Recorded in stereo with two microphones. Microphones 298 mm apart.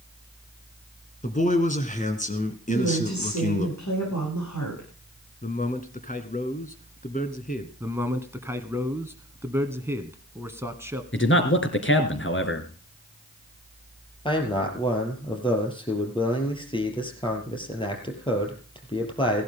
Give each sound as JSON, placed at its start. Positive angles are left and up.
{"t": 1.2, "sound": "a man speaking", "side_deg": 25, "distance_m": 1.9}
{"t": 2.7, "sound": "a woman speaking", "side_deg": 70, "distance_m": 8.5}
{"t": 5.4, "sound": "a man speaking", "side_deg": 30, "distance_m": 1.3}
{"t": 7.8, "sound": "a man speaking", "side_deg": -10, "distance_m": 1.2}
{"t": 11.1, "sound": "a man speaking", "side_deg": 40, "distance_m": 2.0}
{"t": 14.2, "sound": "a man speaking", "side_deg": 15, "distance_m": 3.5}